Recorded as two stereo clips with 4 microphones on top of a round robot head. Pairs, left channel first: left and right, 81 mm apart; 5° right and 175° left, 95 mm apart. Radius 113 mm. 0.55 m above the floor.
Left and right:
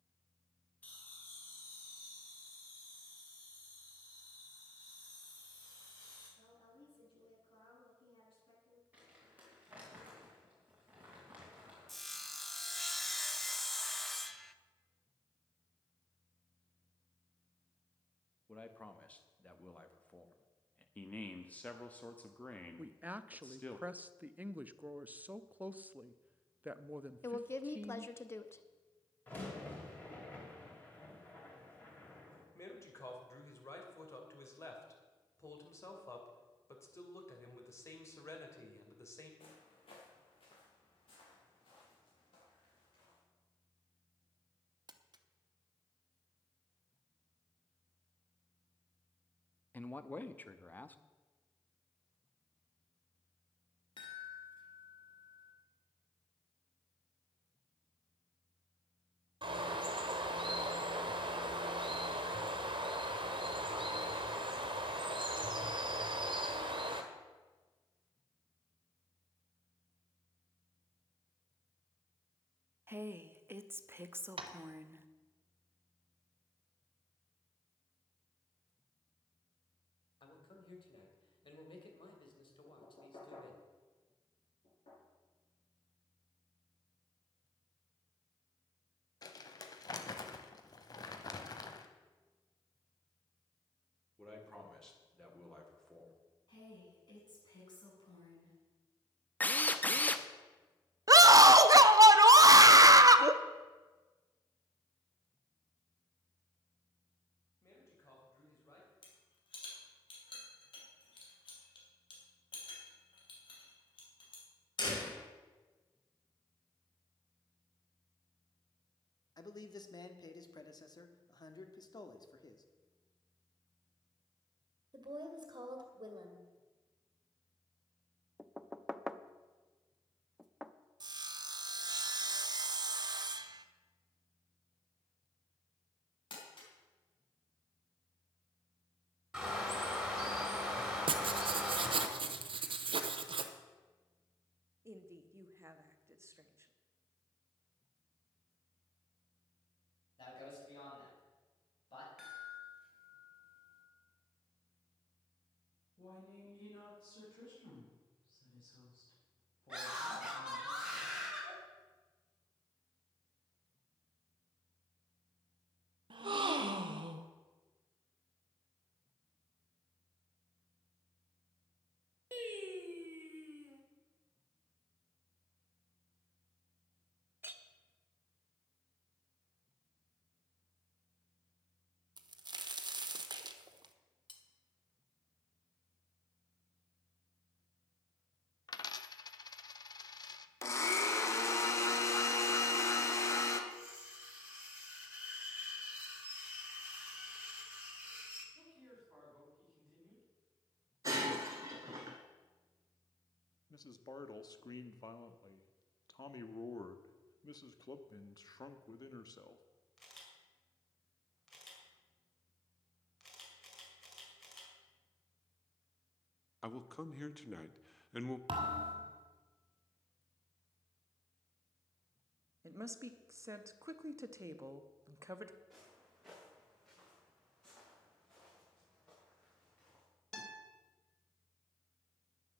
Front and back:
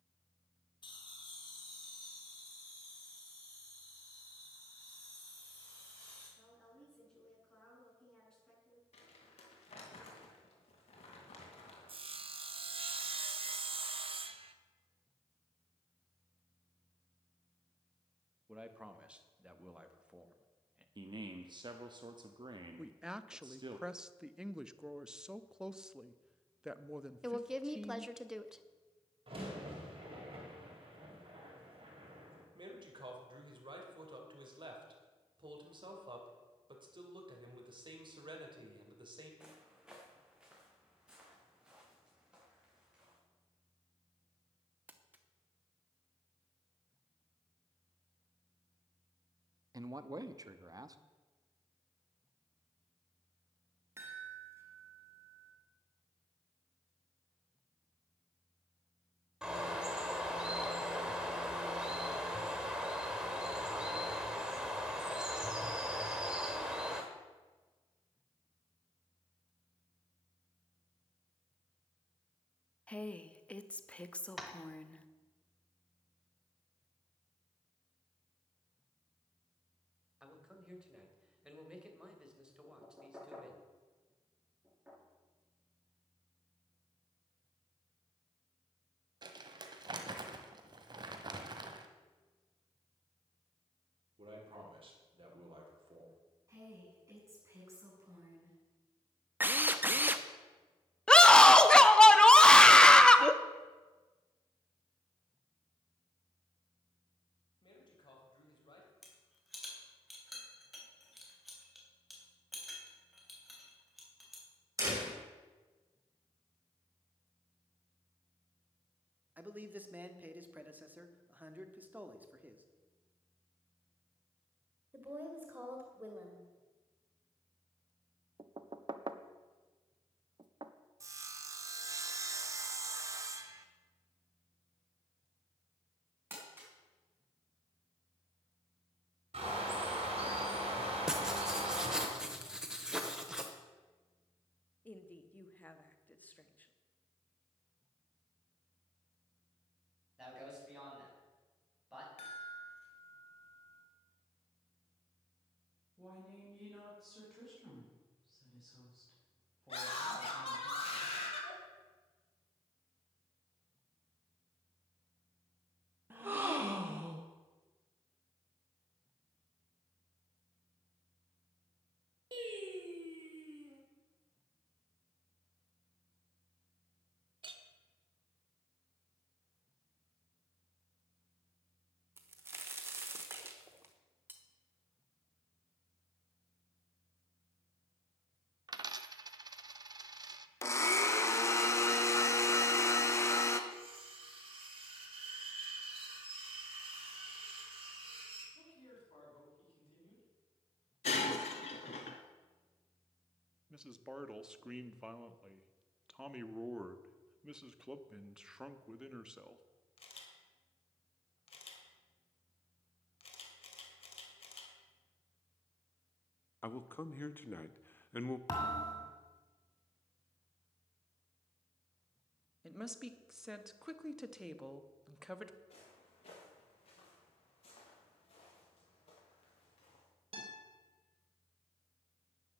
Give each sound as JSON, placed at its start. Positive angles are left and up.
{"t": 0.8, "sound": "laughter", "azimuth_deg": 20, "distance_m": 1.7}
{"t": 6.4, "sound": "a woman speaking", "azimuth_deg": 80, "distance_m": 7.5}
{"t": 8.9, "sound": "crumpling", "azimuth_deg": -15, "distance_m": 2.5}
{"t": 11.9, "sound": "sawing", "azimuth_deg": 175, "distance_m": 0.8}
{"t": 18.5, "sound": "a man speaking", "azimuth_deg": 120, "distance_m": 1.3}
{"t": 20.9, "sound": "a man speaking", "azimuth_deg": 160, "distance_m": 0.9}
{"t": 22.8, "sound": "a woman speaking", "azimuth_deg": -115, "distance_m": 0.6}
{"t": 27.2, "sound": "a woman speaking", "azimuth_deg": 95, "distance_m": 1.0}
{"t": 29.3, "sound": "a crack", "azimuth_deg": 155, "distance_m": 3.5}
{"t": 32.5, "sound": "a man speaking", "azimuth_deg": 145, "distance_m": 2.5}
{"t": 39.4, "sound": "footsteps", "azimuth_deg": 95, "distance_m": 3.0}
{"t": 44.9, "sound": "crumpling", "azimuth_deg": -115, "distance_m": 0.9}
{"t": 49.7, "sound": "a man speaking", "azimuth_deg": 150, "distance_m": 0.9}
{"t": 54.0, "sound": "a chime", "azimuth_deg": 110, "distance_m": 2.0}
{"t": 59.4, "sound": "a bird", "azimuth_deg": -105, "distance_m": 1.5}
{"t": 72.9, "sound": "a woman speaking", "azimuth_deg": -70, "distance_m": 0.8}
{"t": 74.4, "sound": "tapping", "azimuth_deg": -95, "distance_m": 0.9}
{"t": 80.2, "sound": "a man speaking", "azimuth_deg": 95, "distance_m": 2.5}
{"t": 82.6, "sound": "knocking", "azimuth_deg": 100, "distance_m": 7.5}
{"t": 89.2, "sound": "crumpling", "azimuth_deg": 130, "distance_m": 1.0}
{"t": 94.2, "sound": "a man speaking", "azimuth_deg": 170, "distance_m": 2.5}
{"t": 96.5, "sound": "a woman speaking", "azimuth_deg": 115, "distance_m": 7.0}
{"t": 99.4, "sound": "a drill", "azimuth_deg": 130, "distance_m": 1.0}
{"t": 101.1, "sound": "a scream", "azimuth_deg": -80, "distance_m": 0.8}
{"t": 107.6, "sound": "a man speaking", "azimuth_deg": 30, "distance_m": 3.0}
{"t": 109.0, "sound": "a rattle", "azimuth_deg": 85, "distance_m": 3.5}
{"t": 114.8, "sound": "a door slam", "azimuth_deg": 120, "distance_m": 6.0}
{"t": 119.4, "sound": "a man speaking", "azimuth_deg": 105, "distance_m": 1.4}
{"t": 124.9, "sound": "a woman speaking", "azimuth_deg": -120, "distance_m": 1.8}
{"t": 128.4, "sound": "knocking", "azimuth_deg": -175, "distance_m": 0.7}
{"t": 131.0, "sound": "sawing", "azimuth_deg": -125, "distance_m": 0.7}
{"t": 136.3, "sound": "crumpling", "azimuth_deg": 105, "distance_m": 4.0}
{"t": 139.3, "sound": "a bird", "azimuth_deg": -175, "distance_m": 4.0}
{"t": 141.1, "sound": "writing", "azimuth_deg": -100, "distance_m": 0.8}
{"t": 144.8, "sound": "a woman speaking", "azimuth_deg": -65, "distance_m": 1.1}
{"t": 150.2, "sound": "a man speaking", "azimuth_deg": 95, "distance_m": 6.0}
{"t": 152.2, "sound": "a chime", "azimuth_deg": -5, "distance_m": 2.0}
{"t": 156.0, "sound": "a woman speaking", "azimuth_deg": 85, "distance_m": 4.5}
{"t": 159.7, "sound": "a scream", "azimuth_deg": -10, "distance_m": 3.5}
{"t": 166.1, "sound": "a gasp", "azimuth_deg": -115, "distance_m": 0.8}
{"t": 172.3, "sound": "singing", "azimuth_deg": -155, "distance_m": 2.5}
{"t": 177.4, "sound": "a clink", "azimuth_deg": -155, "distance_m": 1.1}
{"t": 182.2, "sound": "a crack", "azimuth_deg": -120, "distance_m": 1.0}
{"t": 184.3, "sound": "cutlery clinking", "azimuth_deg": 105, "distance_m": 1.4}
{"t": 188.7, "sound": "a dropped coin", "azimuth_deg": 130, "distance_m": 0.6}
{"t": 190.6, "sound": "a blender", "azimuth_deg": 50, "distance_m": 1.2}
{"t": 193.7, "sound": "cutlery clinking", "azimuth_deg": -160, "distance_m": 2.5}
{"t": 198.6, "sound": "a man speaking", "azimuth_deg": -5, "distance_m": 5.5}
{"t": 201.0, "sound": "breaking glass", "azimuth_deg": -25, "distance_m": 0.7}
{"t": 203.7, "sound": "a man speaking", "azimuth_deg": 95, "distance_m": 1.0}
{"t": 210.0, "sound": "a camera shutter", "azimuth_deg": 0, "distance_m": 2.0}
{"t": 216.6, "sound": "a man speaking", "azimuth_deg": 0, "distance_m": 0.6}
{"t": 218.5, "sound": "a thud", "azimuth_deg": -65, "distance_m": 1.5}
{"t": 222.6, "sound": "a woman speaking", "azimuth_deg": -105, "distance_m": 0.9}
{"t": 225.7, "sound": "footsteps", "azimuth_deg": 0, "distance_m": 5.5}
{"t": 230.3, "sound": "a guitar", "azimuth_deg": 170, "distance_m": 4.0}